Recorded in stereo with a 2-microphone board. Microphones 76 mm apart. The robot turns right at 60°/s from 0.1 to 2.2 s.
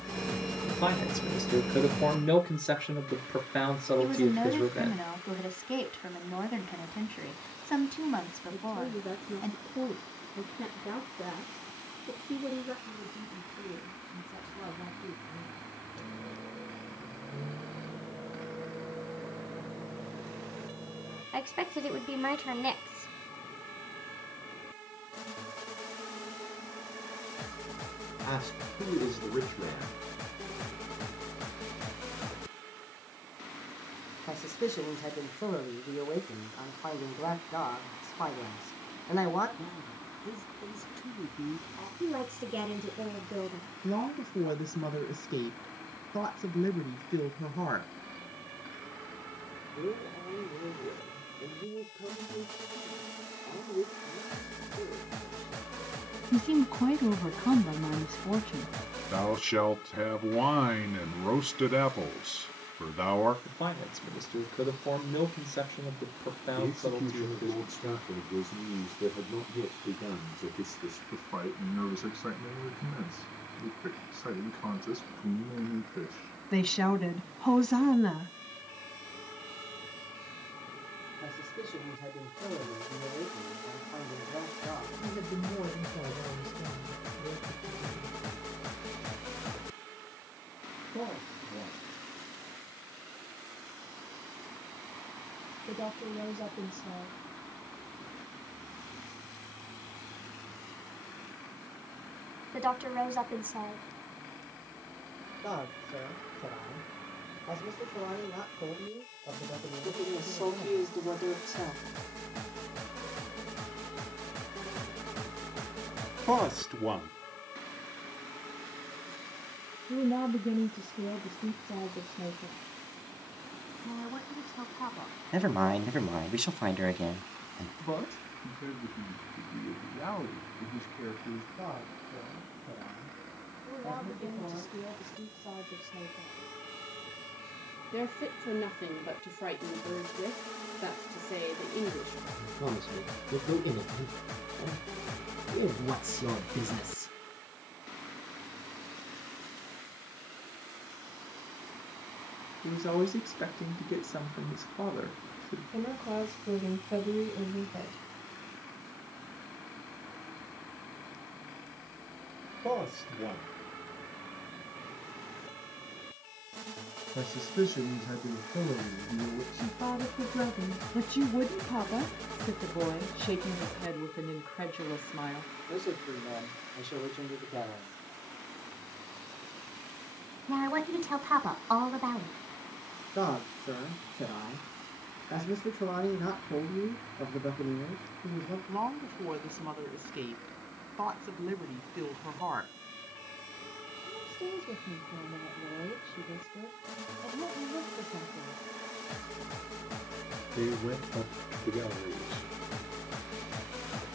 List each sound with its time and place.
0.7 s a man speaking: 75° left, 3.5 m; by 5.0 s 170° left, 3.5 m
4.0 s a woman speaking: 15° left (ahead or behind), 1.4 m
8.5 s a woman speaking: 5° left (ahead or behind), 2.5 m
12.8 s a woman speaking: 15° right (ahead or behind), 5.5 m
16.0 s a microwave: 5° right (ahead or behind), 6.5 m
21.3 s a woman speaking: 20° right (ahead or behind), 1.1 m
28.2 s a man speaking: 45° left (ahead or behind), 2.5 m
34.3 s a man speaking: 35° left (ahead or behind), 1.8 m
39.6 s a man speaking: 5° left (ahead or behind), 2.5 m
42.0 s a woman speaking: 20° right (ahead or behind), 4 m
43.8 s a woman speaking: 60° left (ahead or behind), 2.5 m
49.7 s a man speaking: 60° left (ahead or behind), 3 m
56.3 s a woman speaking: 15° left (ahead or behind), 1.2 m
59.1 s a man speaking: 10° right (ahead or behind), 1.2 m
63.5 s a man speaking: 55° left (ahead or behind), 2.5 m
66.6 s a man speaking: 5° left (ahead or behind), 4.5 m
71.1 s a man speaking: 10° right (ahead or behind), 8 m
76.5 s a woman speaking: 5° left (ahead or behind), 1.0 m
81.2 s a man speaking: 10° left (ahead or behind), 7.5 m
85.0 s a woman speaking: 60° left (ahead or behind), 2 m
90.9 s a man speaking: 20° left (ahead or behind), 4 m
95.7 s a woman speaking: 20° right (ahead or behind), 5 m
102.5 s a woman speaking: 25° right (ahead or behind), 1.1 m
105.4 s a man speaking: 5° right (ahead or behind), 4.5 m
109.8 s a woman speaking: 10° left (ahead or behind), 5.5 m
116.3 s a man speaking: 10° right (ahead or behind), 1.0 m
119.9 s a woman speaking: 20° left (ahead or behind), 2.5 m
123.8 s a woman speaking: 30° left (ahead or behind), 1.6 m
125.3 s a man speaking: 15° right (ahead or behind), 1.0 m
127.8 s a man speaking: 35° left (ahead or behind), 1.5 m
131.6 s a man speaking: 15° right (ahead or behind), 3.5 m
133.6 s a woman speaking: 10° right (ahead or behind), 8.5 m
137.9 s a woman speaking: 30° left (ahead or behind), 3.5 m
142.4 s a man speaking: 70° left (ahead or behind), 3 m
145.8 s a man speaking: 20° right (ahead or behind), 3 m
152.6 s a woman speaking: 40° left (ahead or behind), 3 m
155.7 s a woman speaking: 15° right (ahead or behind), 3.5 m
162.6 s a man speaking: 10° right (ahead or behind), 3.5 m
167.2 s a man speaking: 60° left (ahead or behind), 2 m
169.5 s a woman speaking: 40° left (ahead or behind), 1.8 m
170.9 s a woman speaking: 20° left (ahead or behind), 1.3 m
175.7 s a man speaking: 5° left (ahead or behind), 6 m
180.5 s a woman speaking: 25° right (ahead or behind), 1.4 m
183.2 s a man speaking: 50° left (ahead or behind), 2.5 m
188.7 s a woman speaking: 25° right (ahead or behind), 1.0 m
194.0 s a woman speaking: 20° right (ahead or behind), 5 m
200.6 s a man speaking: 10° left (ahead or behind), 2.5 m